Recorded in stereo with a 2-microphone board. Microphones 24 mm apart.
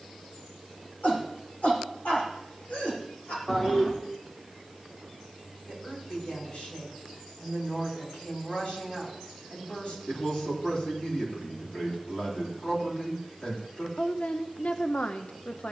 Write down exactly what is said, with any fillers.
Began to shake, and the Norca came rushing up and burst. It will suppress immediately if they landed properly and... Oh, then, never mind, replied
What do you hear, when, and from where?
1.0 s a shout: 75° left (ahead or behind), 6 m; by 3.4 s 65° left (ahead or behind), 5 m
3.5 s a toilet flushing: 20° left (ahead or behind), 2.0 m
5.7 s a woman speaking: 50° left (ahead or behind), 7.5 m
10.1 s a man speaking: 40° left (ahead or behind), 4 m
14.0 s a woman speaking: 60° left (ahead or behind), 0.5 m